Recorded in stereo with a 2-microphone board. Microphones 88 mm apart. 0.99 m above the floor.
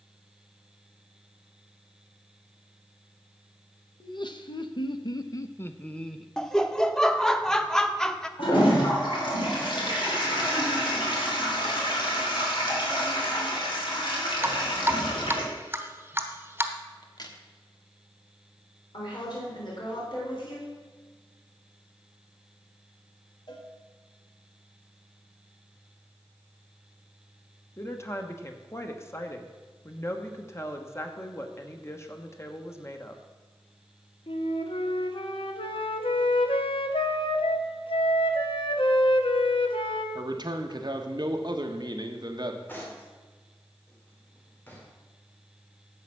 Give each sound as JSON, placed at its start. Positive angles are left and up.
{"t": 4.0, "sound": "laughter", "side_deg": 55, "distance_m": 1.1}
{"t": 6.4, "sound": "laughter", "side_deg": 5, "distance_m": 0.8}
{"t": 8.4, "sound": "a toilet flushing", "side_deg": 65, "distance_m": 3.0}
{"t": 14.4, "sound": "dripping", "side_deg": -25, "distance_m": 1.0}
{"t": 17.0, "sound": "a crack", "side_deg": 50, "distance_m": 1.2}
{"t": 18.9, "sound": "a woman speaking", "side_deg": 60, "distance_m": 3.5}
{"t": 23.5, "sound": "a cowbell", "side_deg": 55, "distance_m": 1.9}
{"t": 27.8, "sound": "a woman speaking", "side_deg": 30, "distance_m": 1.0}
{"t": 34.3, "sound": "a flute", "side_deg": 85, "distance_m": 1.0}
{"t": 40.1, "sound": "a man speaking", "side_deg": -55, "distance_m": 1.2}
{"t": 42.7, "sound": "cutlery clinking", "side_deg": 20, "distance_m": 2.0}